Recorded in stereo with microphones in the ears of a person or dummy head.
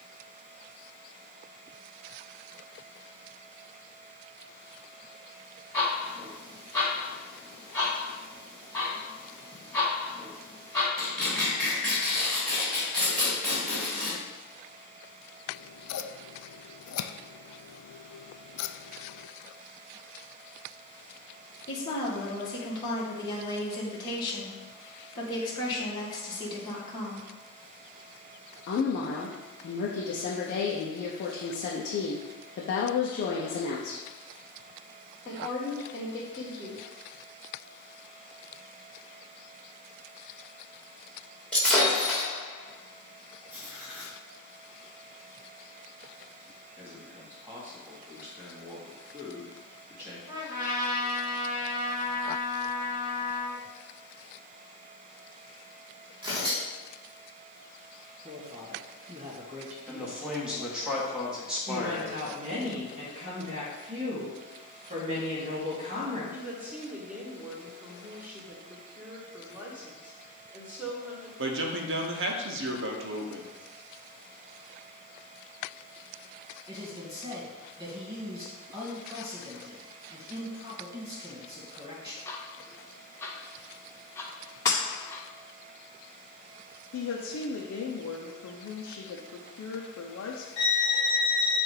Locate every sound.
5.7 s ticking: 10° left (ahead or behind), 2.5 m
11.0 s tearing paper: 10° left (ahead or behind), 2.5 m
15.5 s scissors: 85° left, 0.5 m
21.7 s a woman speaking: 25° left (ahead or behind), 1.7 m
28.7 s a woman speaking: 55° left (ahead or behind), 0.7 m
35.2 s a woman speaking: 35° left (ahead or behind), 2 m
41.5 s breaking glass: 10° left (ahead or behind), 2.0 m
43.5 s writing: 5° right (ahead or behind), 1.7 m
46.8 s a man speaking: 10° right (ahead or behind), 2 m
50.3 s a trumpet: 15° right (ahead or behind), 1.4 m
56.2 s tearing paper: 20° right (ahead or behind), 1.7 m
58.2 s a man speaking: 15° right (ahead or behind), 2.0 m
59.9 s a man speaking: centre (ahead or behind), 1.4 m
61.7 s a woman speaking: 30° right (ahead or behind), 3 m
66.3 s a woman speaking: 5° right (ahead or behind), 1.5 m
71.4 s a man speaking: 60° right (ahead or behind), 0.8 m
76.7 s a man speaking: 15° right (ahead or behind), 2.0 m
82.2 s ticking: 15° left (ahead or behind), 0.6 m
84.7 s breaking glass: 25° left (ahead or behind), 1.9 m
86.9 s a woman speaking: 75° left (ahead or behind), 0.7 m
90.6 s a violin: 35° left (ahead or behind), 1.6 m